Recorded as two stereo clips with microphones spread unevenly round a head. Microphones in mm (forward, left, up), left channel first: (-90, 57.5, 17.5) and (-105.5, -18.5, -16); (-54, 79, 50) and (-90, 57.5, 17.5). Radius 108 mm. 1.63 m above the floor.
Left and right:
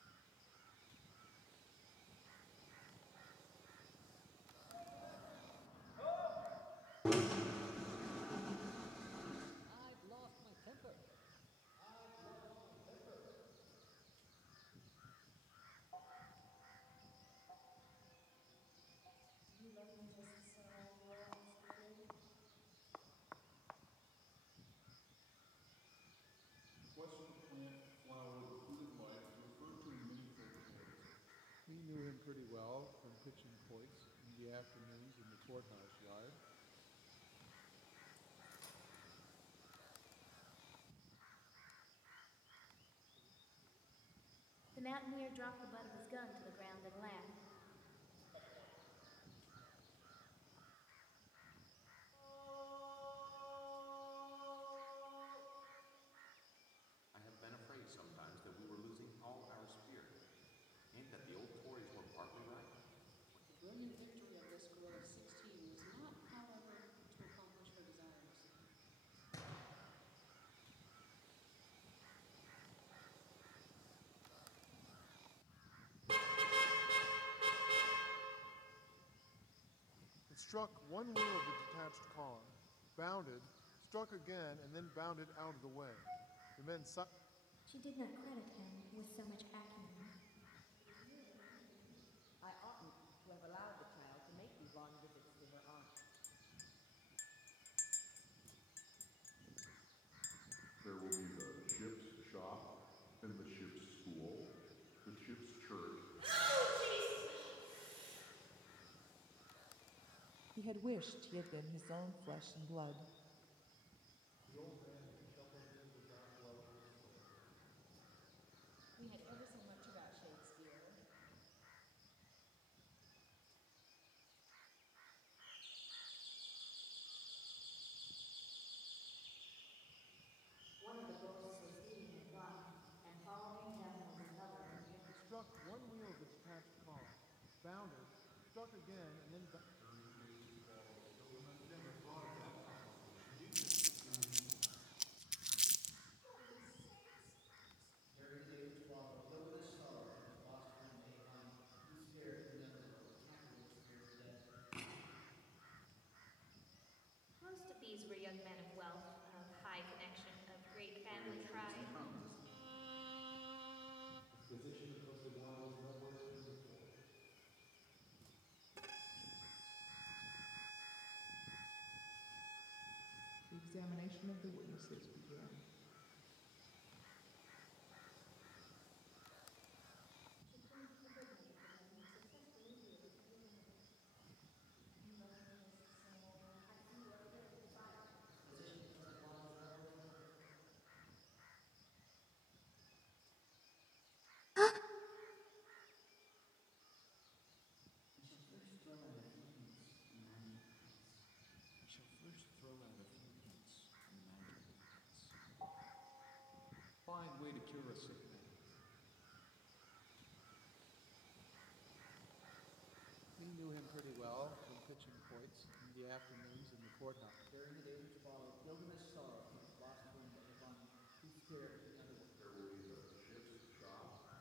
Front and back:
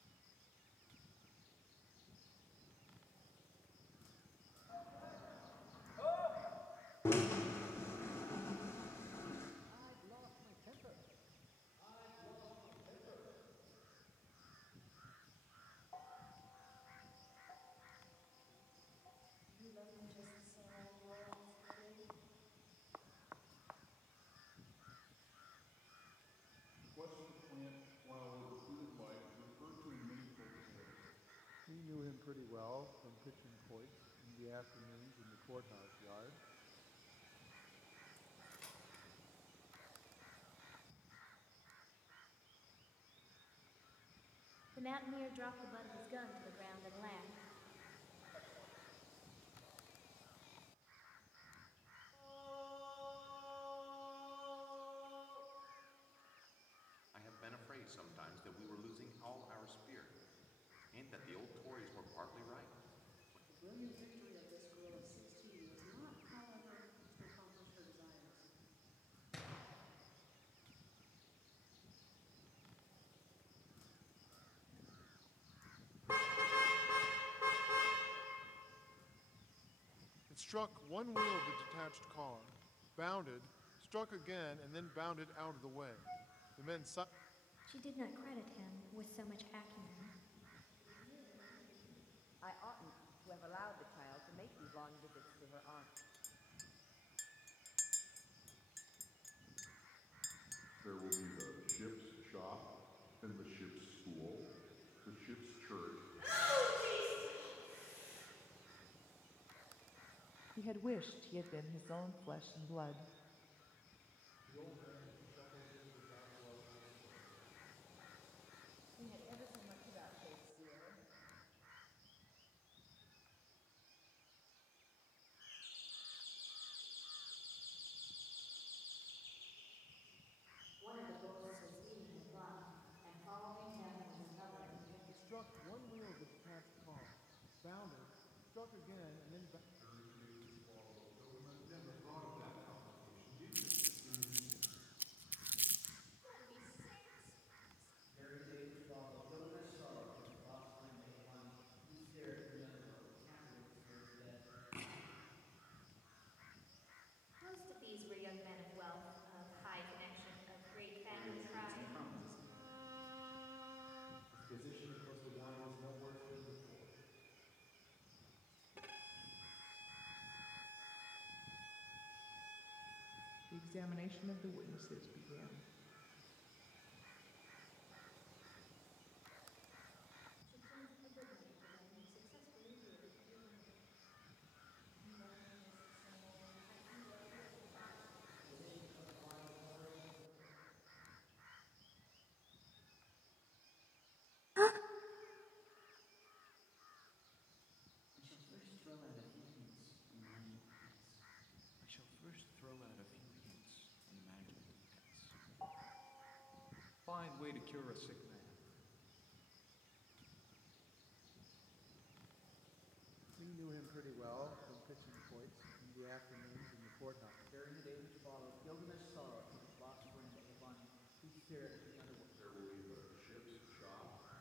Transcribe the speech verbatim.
He knew him pretty well from pitching quoits in the afternoons in the courthouse yard. The mountaineer dropped the butt of his gun to the ground and laughed. I have been afraid sometimes that we were losing all our spirit, and that the old Tories were partly right. The brilliant victory of this girl at sixteen was not, however, to accomplish her desires. It struck one wheel of the detached car, bounded, struck again, and then bounded out of the way. The men su- She did not credit him with so much acumen. I oughtn't to have allowed the child to make these long visits to her aunt. There will be the ship's shop, and the ship's school, the ship's church. He had wished he had been his own flesh and blood. The old man chuckled into the down. We had ever so much about Shakespeare. One of the boats was leading in front, and following him was another. It struck one wheel of the detached car, bounded, struck again, and then back. Never thought of that complication, Harry David followed a little less slower than Boston and Mayheim, who stared at the number of Catholics for death. Most of these were young men of wealth, of high connection, of great family pride. The position of Costa Rica was no worse than before. The examination of the witnesses began. I shall first throw out a few hints in magic defense. Fine way to cure a sick man. He knew him pretty well from pitching quoits in the afternoons in the courthouse. During the days followed, Gilgamesh saw from the Boston and Avon, who stared at the other one. There will be the ship's shop,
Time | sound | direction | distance
4.7 | a shout | 40° left | 3.5 m
7.0 | a drill | 5° right | 1.2 m
9.7 | a man speaking | 125° right | 0.9 m
11.8 | a man speaking | 5° left | 7 m
15.9 | a bell | 50° left | 1.2 m
19.5 | a woman speaking | 135° left | 8 m
21.3 | knocking | 145° left | 0.9 m
26.8 | a man speaking | 75° right | 3.5 m
31.7 | a man speaking | 60° right | 0.7 m
38.2 | cutlery clinking | 95° left | 4.5 m
44.8 | a woman speaking | 145° left | 3 m
48.3 | a man speaking | 35° right | 6 m
52.1 | singing | 90° left | 3 m
57.1 | a man speaking | 90° left | 3.5 m
63.5 | a woman speaking | 105° right | 3.5 m
69.3 | a gunshot | 115° left | 7.5 m
76.0 | a car horn | 65° right | 2.5 m
80.3 | a man speaking | 130° left | 0.6 m
86.0 | a flute | 15° right | 0.9 m
87.7 | a woman speaking | 95° left | 3 m
90.8 | a woman speaking | 95° right | 3.5 m
92.4 | a woman speaking | 70° left | 1.2 m
96.0 | a clink | 85° left | 0.7 m
100.8 | a man speaking | 140° left | 3 m
106.1 | a shout | 75° right | 7.5 m
110.6 | a woman speaking | 45° right | 0.7 m
114.5 | a man speaking | 10° left | 6 m
119.0 | a woman speaking | 80° right | 2.5 m
125.4 | a doorbell | 25° left | 4 m
130.8 | a woman speaking | 170° left | 6.5 m
135.1 | a man speaking | 5° right | 1.2 m
139.7 | a man speaking | 165° right | 9 m
141.7 | a man speaking | 170° left | 6.5 m
143.5 | crumpling | 115° left | 0.7 m
146.2 | a woman speaking | 120° left | 9.5 m
148.1 | a man speaking | 90° right | 9 m
154.7 | writing | 170° left | 8.5 m
157.4 | a woman speaking | 175° left | 6 m
161.1 | a man speaking | 175° right | 6 m
162.4 | a violin | 105° right | 1.1 m
164.3 | a man speaking | 35° left | 4.5 m
168.8 | a violin | 30° right | 0.8 m
173.5 | a woman speaking | 90° left | 1.9 m
180.5 | a woman speaking | 45° left | 6 m
184.9 | a woman speaking | 155° left | 8.5 m
186.7 | a woman speaking | 15° left | 3.5 m
188.3 | a man speaking | 115° right | 10 m
194.6 | a gasp | 145° left | 0.7 m
198.2 | a man speaking | 110° left | 4.5 m
201.8 | a man speaking | 90° left | 2.0 m
205.6 | a bell | 45° right | 0.7 m
207.1 | a woman speaking | 75° left | 2.5 m
213.4 | a man speaking | 110° right | 1.1 m
217.4 | a man speaking | 50° right | 2.5 m
222.4 | a man speaking | 135° left | 8 m